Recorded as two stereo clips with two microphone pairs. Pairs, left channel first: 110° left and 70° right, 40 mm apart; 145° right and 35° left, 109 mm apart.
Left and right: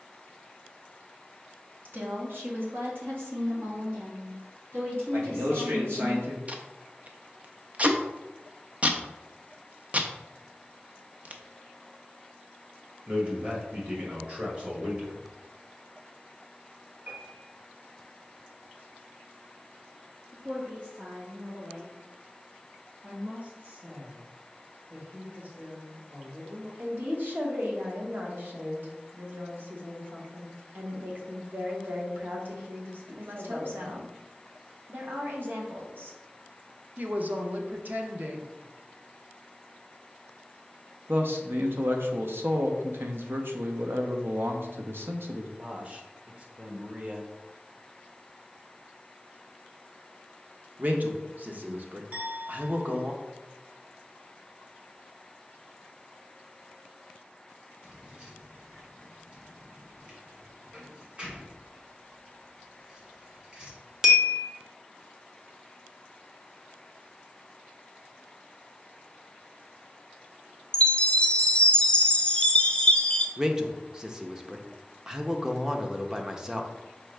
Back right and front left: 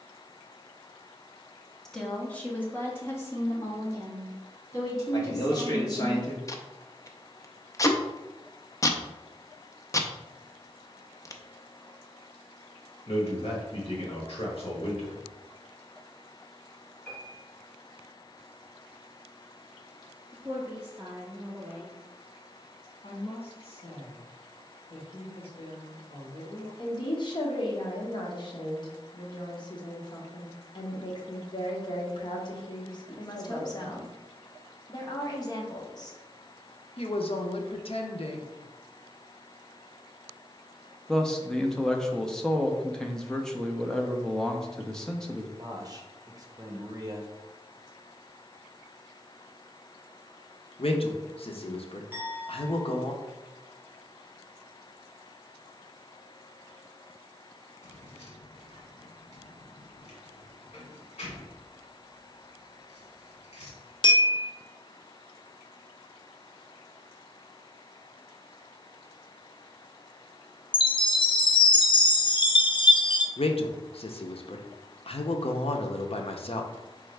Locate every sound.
1.9 s a woman speaking: 60° right, 1.1 m; by 6.1 s 90° right, 3 m
5.1 s a man speaking: 90° right, 1.3 m
6.5 s tape being pulled: 105° right, 0.5 m
13.1 s a man speaking: 120° right, 1.8 m
17.1 s a piano: 60° right, 2 m
20.3 s a woman speaking: 35° right, 0.7 m
23.0 s a woman speaking: 120° right, 1.4 m
26.8 s a woman speaking: 100° right, 1.2 m
33.2 s a woman speaking: 95° right, 1.1 m
37.0 s a woman speaking: 115° right, 0.8 m
41.1 s a man speaking: 60° right, 0.6 m
45.6 s a man speaking: 15° right, 0.9 m
50.8 s a man speaking: 115° right, 0.8 m
52.1 s a clink: 35° right, 1.8 m
57.8 s keys jangling: 130° right, 1.8 m
64.0 s a bell: 135° right, 0.7 m
70.7 s a chime: straight behind, 0.5 m
73.4 s a man speaking: 140° right, 0.6 m